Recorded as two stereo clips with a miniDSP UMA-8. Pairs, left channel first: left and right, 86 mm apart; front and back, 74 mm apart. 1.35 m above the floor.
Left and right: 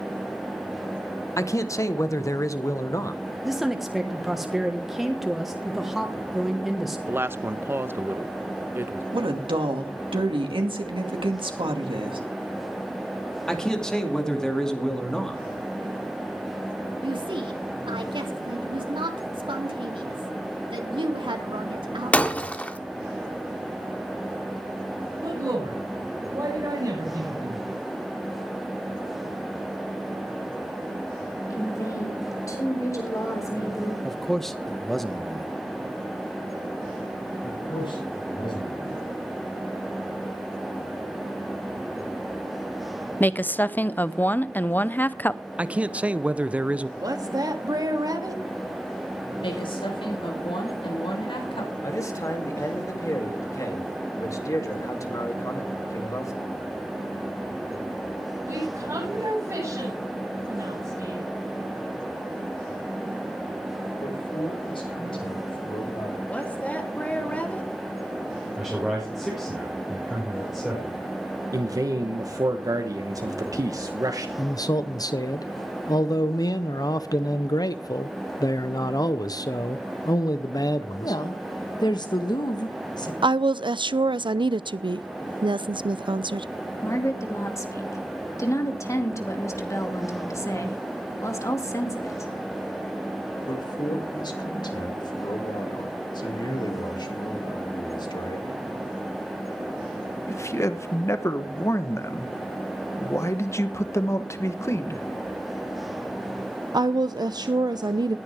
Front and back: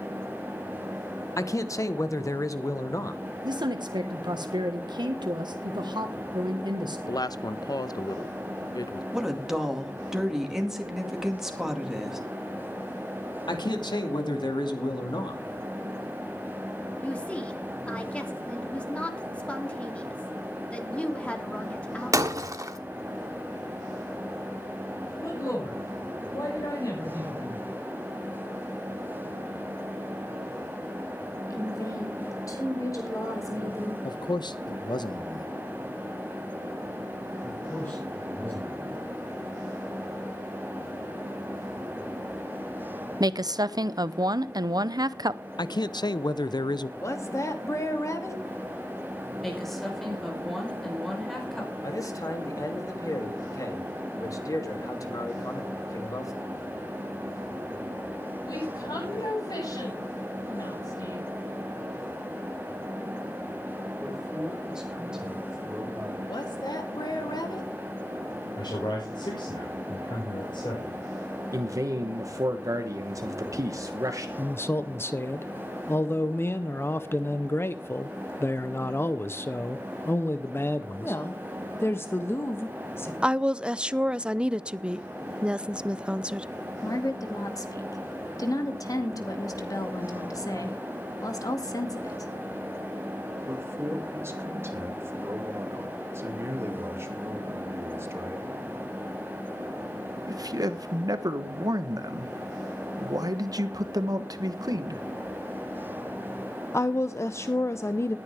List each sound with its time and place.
1.4 s a man speaking: 40° left, 1.1 m
3.4 s a woman speaking: 175° right, 1.4 m
7.1 s a woman speaking: 30° right, 0.8 m
9.1 s a woman speaking: 95° right, 2 m
13.5 s a man speaking: 10° left, 2.5 m
17.0 s a woman speaking: 75° right, 3 m
22.1 s breaking glass: 160° left, 1.3 m
25.2 s a man speaking: 40° right, 6.5 m
31.5 s a woman speaking: 40° left, 6 m
34.0 s a man speaking: 5° left, 0.8 m
37.4 s a man speaking: 65° left, 8.5 m
43.2 s a woman speaking: 160° left, 0.6 m
45.6 s a man speaking: 15° right, 0.6 m
47.0 s a woman speaking: 50° right, 2.5 m
49.4 s a woman speaking: 85° left, 4 m
51.8 s a man speaking: 40° left, 2.5 m
58.5 s a woman speaking: 30° right, 10 m
64.0 s a man speaking: 100° left, 5.5 m
66.3 s a woman speaking: 15° left, 3 m
68.6 s a man speaking: 5° right, 5 m
71.5 s a man speaking: 135° right, 1.0 m
74.4 s a man speaking: 50° left, 0.6 m
81.0 s a woman speaking: 55° left, 1.2 m
83.2 s a woman speaking: 105° right, 0.5 m
86.8 s a woman speaking: 35° left, 2 m
93.5 s a man speaking: 125° left, 2.5 m
100.3 s a man speaking: 145° left, 1.1 m
106.7 s a woman speaking: 55° right, 0.5 m